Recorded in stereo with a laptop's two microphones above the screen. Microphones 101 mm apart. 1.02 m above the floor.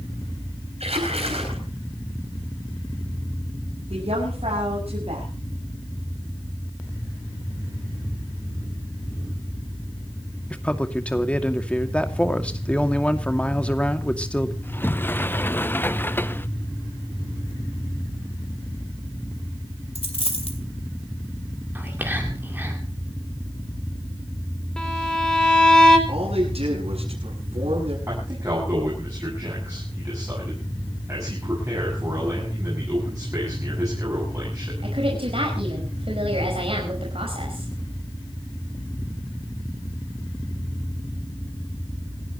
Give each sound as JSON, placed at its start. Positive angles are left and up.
{"t": 0.8, "sound": "a splash", "side_deg": -80, "distance_m": 10.0}
{"t": 3.9, "sound": "a woman speaking", "side_deg": -85, "distance_m": 7.5}
{"t": 10.5, "sound": "a man speaking", "side_deg": 10, "distance_m": 2.5}
{"t": 14.6, "sound": "a sliding door", "side_deg": 20, "distance_m": 0.7}
{"t": 19.9, "sound": "a dropped coin", "side_deg": 70, "distance_m": 2.5}
{"t": 21.8, "sound": "whispering", "side_deg": -20, "distance_m": 2.0}
{"t": 24.8, "sound": "a violin", "side_deg": 5, "distance_m": 4.0}
{"t": 26.1, "sound": "a man speaking", "side_deg": -75, "distance_m": 9.0}
{"t": 28.1, "sound": "a man speaking", "side_deg": -30, "distance_m": 6.5}
{"t": 34.8, "sound": "a woman speaking", "side_deg": -65, "distance_m": 5.0}